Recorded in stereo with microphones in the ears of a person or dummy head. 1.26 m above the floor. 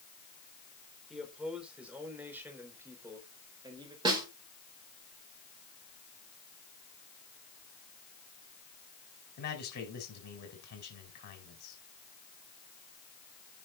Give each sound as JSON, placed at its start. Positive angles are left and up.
{"t": 1.1, "sound": "a man speaking", "side_deg": -5, "distance_m": 3.5}
{"t": 4.0, "sound": "a snare drum", "side_deg": -25, "distance_m": 3.5}
{"t": 9.4, "sound": "a man speaking", "side_deg": 60, "distance_m": 4.5}